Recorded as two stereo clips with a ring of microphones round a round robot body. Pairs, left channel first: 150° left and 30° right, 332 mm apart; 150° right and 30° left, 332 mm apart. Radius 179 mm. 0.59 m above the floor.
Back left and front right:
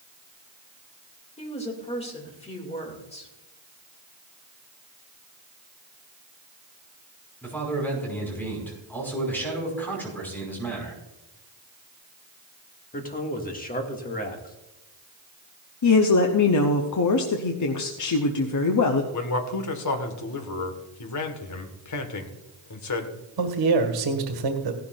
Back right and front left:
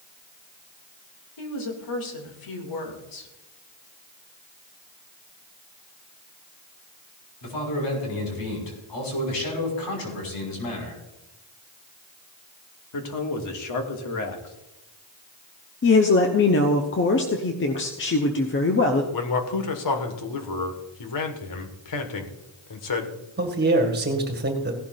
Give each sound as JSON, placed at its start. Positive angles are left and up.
{"t": 1.4, "sound": "a woman speaking", "azimuth_deg": -140, "distance_m": 2.5}
{"t": 7.4, "sound": "a man speaking", "azimuth_deg": -125, "distance_m": 5.5}
{"t": 12.9, "sound": "a man speaking", "azimuth_deg": -150, "distance_m": 1.9}
{"t": 15.8, "sound": "a woman speaking", "azimuth_deg": 165, "distance_m": 1.0}
{"t": 19.1, "sound": "a man speaking", "azimuth_deg": -175, "distance_m": 1.7}
{"t": 23.4, "sound": "a man speaking", "azimuth_deg": -30, "distance_m": 1.9}